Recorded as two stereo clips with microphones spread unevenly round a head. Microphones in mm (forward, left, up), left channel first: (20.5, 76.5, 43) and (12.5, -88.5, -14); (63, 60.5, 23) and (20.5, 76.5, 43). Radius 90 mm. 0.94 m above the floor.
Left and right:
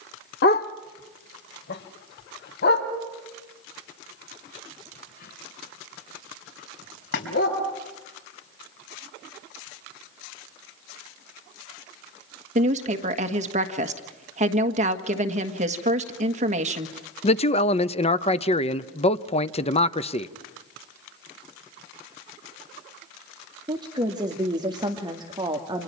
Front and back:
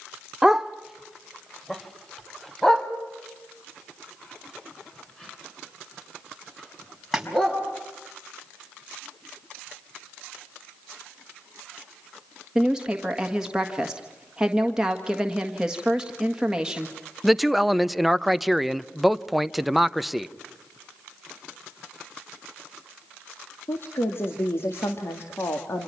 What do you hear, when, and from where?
0.4 s a dog barking: 95° left, 0.9 m; by 7.6 s 60° left, 7.5 m
7.1 s a splash: 75° left, 5 m
12.6 s a woman speaking: 110° right, 1.6 m
17.2 s a man speaking: 35° left, 0.8 m
23.7 s a woman speaking: 35° right, 2.0 m